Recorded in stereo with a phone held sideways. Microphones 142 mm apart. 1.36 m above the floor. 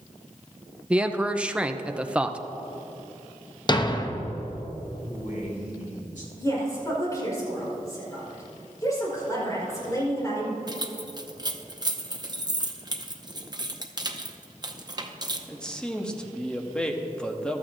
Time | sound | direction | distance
0.9 | a man speaking | 10° right (ahead or behind) | 0.5 m
3.7 | a thud | 30° left (ahead or behind) | 0.7 m
5.0 | a man speaking | 65° left (ahead or behind) | 4.5 m
6.4 | a woman speaking | 25° left (ahead or behind) | 4 m
10.7 | keys jangling | 30° right (ahead or behind) | 0.8 m
15.5 | a man speaking | 5° left (ahead or behind) | 1.0 m